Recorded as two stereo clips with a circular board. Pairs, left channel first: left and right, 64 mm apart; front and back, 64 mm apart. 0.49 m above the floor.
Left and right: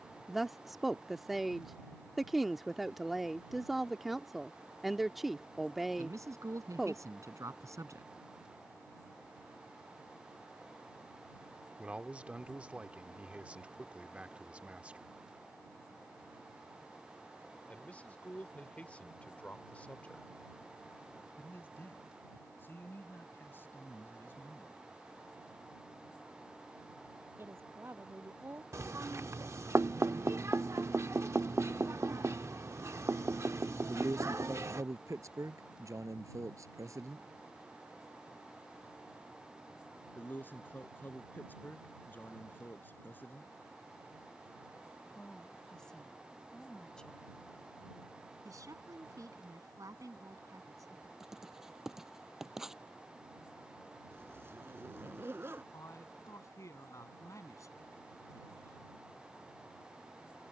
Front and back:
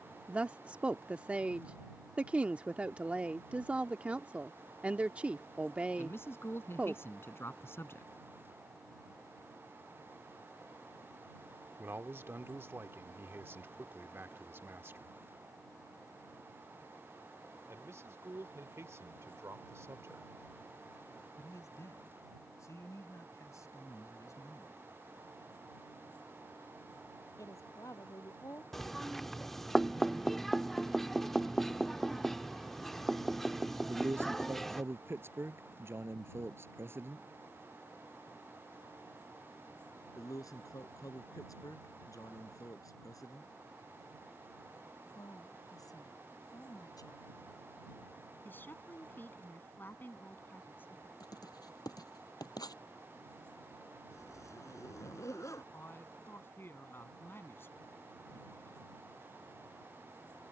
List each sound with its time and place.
0.3 s a woman speaking: 170° right
6.0 s a man speaking: 50° right
11.8 s a man speaking: 150° right
17.7 s a man speaking: 155° left
21.4 s a man speaking: 35° left
27.4 s a woman speaking: 35° right
28.7 s knocking: 85° right
33.9 s a man speaking: 130° right
40.1 s a man speaking: 30° left
45.0 s a woman speaking: 10° left
48.5 s a woman speaking: 60° right
51.2 s writing: 5° right
54.1 s a zipper: 35° right
55.7 s a man speaking: 55° left